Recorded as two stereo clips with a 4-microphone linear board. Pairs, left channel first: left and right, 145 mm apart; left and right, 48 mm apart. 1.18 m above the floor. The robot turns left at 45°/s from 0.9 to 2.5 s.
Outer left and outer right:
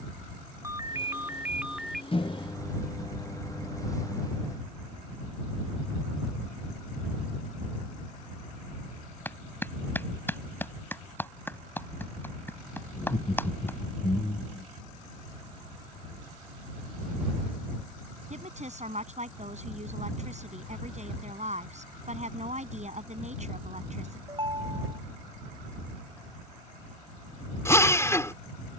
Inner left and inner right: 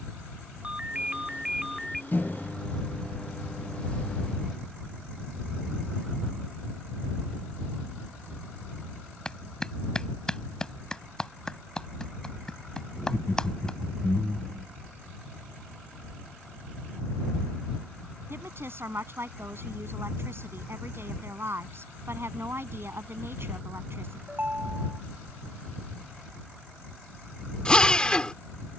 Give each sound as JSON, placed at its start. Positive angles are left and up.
{"t": 0.6, "sound": "a ringtone", "side_deg": -20}
{"t": 2.1, "sound": "a microwave", "side_deg": 40}
{"t": 9.2, "sound": "a clap", "side_deg": 15}
{"t": 13.0, "sound": "laughter", "side_deg": 55}
{"t": 18.3, "sound": "a woman speaking", "side_deg": -55}
{"t": 24.3, "sound": "a ringtone", "side_deg": -35}
{"t": 27.6, "sound": "a drill", "side_deg": 20}